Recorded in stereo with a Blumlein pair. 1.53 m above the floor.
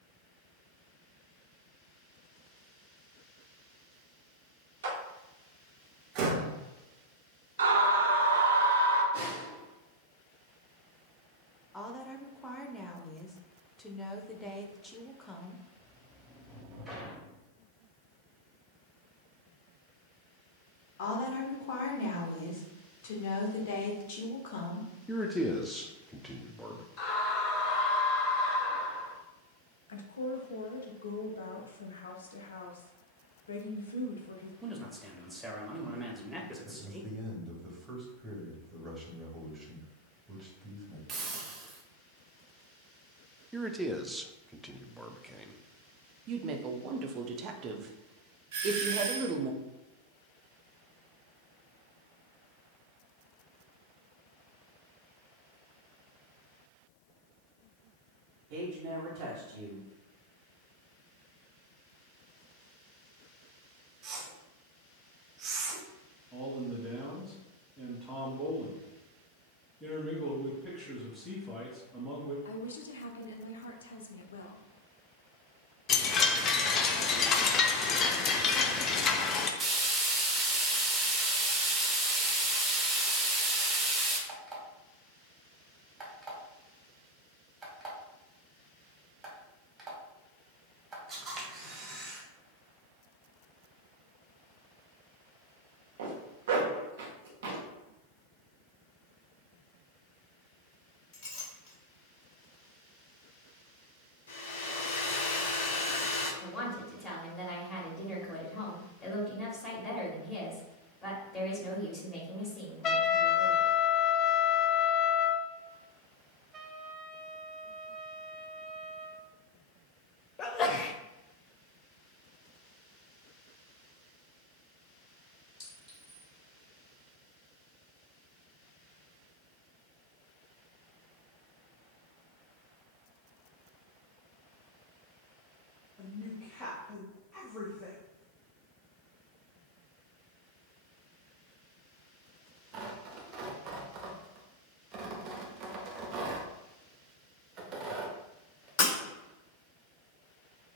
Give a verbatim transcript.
All that I require now is to know the day that you will come, all that I require now is to know the day that you will come. Here it is, continued Barbara. And Korihor to go about from house to house, begging food for his... One does not stand on ceremony when a man's neck is at stake. It was the end of the first period of the Russian Revolution, which these men... Here it is, continued Barbicane. You'd make a wonderful detective if you had a little more... Age never touched you. All in the Downs and Tom Bowling, intermingled with pictures of sea fights, among which... I wish it to happen, and my heart tells me it will. Sight better than his, but there is no use in making a scene. A new cap and everything.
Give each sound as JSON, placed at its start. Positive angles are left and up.
{"t": 4.8, "sound": "a clap", "azimuth_deg": -60, "distance_m": 1.5}
{"t": 6.2, "sound": "a door slam", "azimuth_deg": -40, "distance_m": 1.3}
{"t": 7.6, "sound": "a scream", "azimuth_deg": -70, "distance_m": 0.7}
{"t": 9.1, "sound": "a snare drum", "azimuth_deg": -60, "distance_m": 1.4}
{"t": 11.7, "sound": "a woman speaking", "azimuth_deg": 10, "distance_m": 0.9}
{"t": 15.8, "sound": "a sliding door", "azimuth_deg": 0, "distance_m": 2.0}
{"t": 21.0, "sound": "a woman speaking", "azimuth_deg": 50, "distance_m": 1.3}
{"t": 25.1, "sound": "a man speaking", "azimuth_deg": 5, "distance_m": 0.5}
{"t": 27.0, "sound": "a scream", "azimuth_deg": 35, "distance_m": 1.1}
{"t": 29.9, "sound": "a woman speaking", "azimuth_deg": 70, "distance_m": 0.9}
{"t": 34.6, "sound": "a man speaking", "azimuth_deg": 0, "distance_m": 1.2}
{"t": 36.6, "sound": "a man speaking", "azimuth_deg": -15, "distance_m": 1.7}
{"t": 41.1, "sound": "a hiss", "azimuth_deg": -30, "distance_m": 1.0}
{"t": 43.5, "sound": "a man speaking", "azimuth_deg": -5, "distance_m": 0.5}
{"t": 46.3, "sound": "a woman speaking", "azimuth_deg": -35, "distance_m": 0.7}
{"t": 48.5, "sound": "a doorbell", "azimuth_deg": -55, "distance_m": 0.9}
{"t": 58.5, "sound": "a man speaking", "azimuth_deg": -45, "distance_m": 1.4}
{"t": 64.0, "sound": "a whoosh", "azimuth_deg": -30, "distance_m": 0.9}
{"t": 66.3, "sound": "a man speaking", "azimuth_deg": 10, "distance_m": 1.5}
{"t": 72.5, "sound": "a woman speaking", "azimuth_deg": 70, "distance_m": 0.7}
{"t": 75.9, "sound": "a chime", "azimuth_deg": 25, "distance_m": 0.6}
{"t": 79.6, "sound": "frying", "azimuth_deg": -15, "distance_m": 1.1}
{"t": 84.3, "sound": "an alarm clock", "azimuth_deg": -15, "distance_m": 1.8}
{"t": 91.1, "sound": "a camera shutter", "azimuth_deg": -20, "distance_m": 1.7}
{"t": 96.0, "sound": "a zipper", "azimuth_deg": -60, "distance_m": 1.2}
{"t": 101.1, "sound": "a clink", "azimuth_deg": 35, "distance_m": 2.0}
{"t": 104.3, "sound": "a hair dryer", "azimuth_deg": 60, "distance_m": 1.6}
{"t": 106.4, "sound": "a woman speaking", "azimuth_deg": 20, "distance_m": 2.0}
{"t": 112.8, "sound": "a trumpet", "azimuth_deg": 30, "distance_m": 0.6}
{"t": 116.5, "sound": "a trumpet", "azimuth_deg": -25, "distance_m": 0.8}
{"t": 120.4, "sound": "a sneeze", "azimuth_deg": 25, "distance_m": 0.9}
{"t": 125.6, "sound": "a clink", "azimuth_deg": 10, "distance_m": 1.9}
{"t": 136.0, "sound": "a woman speaking", "azimuth_deg": 20, "distance_m": 1.7}
{"t": 142.7, "sound": "tearing paper", "azimuth_deg": -35, "distance_m": 1.1}
{"t": 148.8, "sound": "breaking glass", "azimuth_deg": 40, "distance_m": 2.0}